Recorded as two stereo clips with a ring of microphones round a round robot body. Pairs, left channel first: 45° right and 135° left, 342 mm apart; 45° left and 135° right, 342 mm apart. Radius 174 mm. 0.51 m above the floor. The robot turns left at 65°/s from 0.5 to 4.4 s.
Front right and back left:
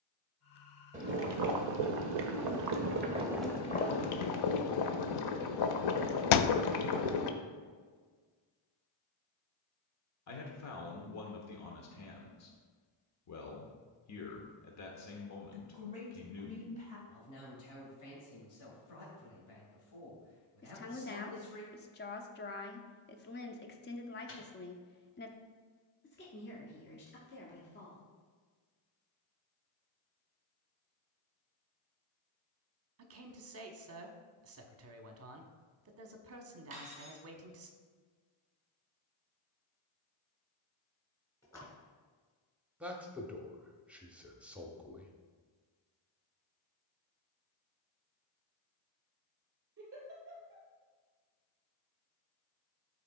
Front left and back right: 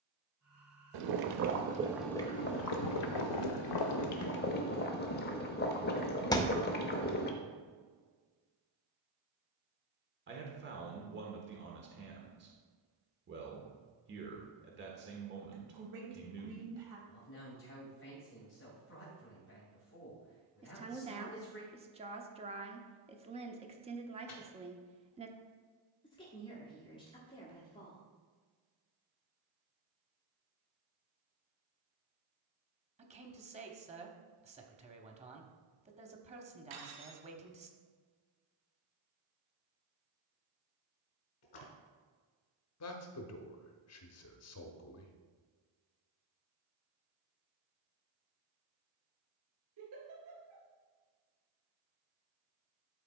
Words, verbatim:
I had found one of the honest hands. Well, here, at that same moment, Great came green Newton. path. I've known Toad fancy himself frightfully bad before, His without the tongue was out, slightest re- his jaws dry, its limbs extended lifelessly, and a Let's get nearer, he urged, up there by the fall. I came to say, sir, the secretary went on, that there's a person downstairs waiting to... S- That's the door, she said sulkily.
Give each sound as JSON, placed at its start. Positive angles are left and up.
{"t": 0.9, "sound": "boiling", "azimuth_deg": -155, "distance_m": 0.8}
{"t": 6.3, "sound": "a thud", "azimuth_deg": -35, "distance_m": 0.5}
{"t": 10.3, "sound": "a man speaking", "azimuth_deg": -80, "distance_m": 1.2}
{"t": 15.5, "sound": "a woman speaking", "azimuth_deg": -115, "distance_m": 3.5}
{"t": 17.1, "sound": "a man speaking", "azimuth_deg": -10, "distance_m": 2.5}
{"t": 20.6, "sound": "a woman speaking", "azimuth_deg": -75, "distance_m": 0.9}
{"t": 24.3, "sound": "a microwave", "azimuth_deg": 5, "distance_m": 1.7}
{"t": 26.0, "sound": "a woman speaking", "azimuth_deg": -20, "distance_m": 1.4}
{"t": 33.0, "sound": "a man speaking", "azimuth_deg": 160, "distance_m": 1.1}
{"t": 36.7, "sound": "cutlery clinking", "azimuth_deg": -155, "distance_m": 2.5}
{"t": 41.4, "sound": "a splash", "azimuth_deg": 35, "distance_m": 2.0}
{"t": 42.8, "sound": "a man speaking", "azimuth_deg": 50, "distance_m": 1.0}
{"t": 49.8, "sound": "a giggle", "azimuth_deg": -170, "distance_m": 3.0}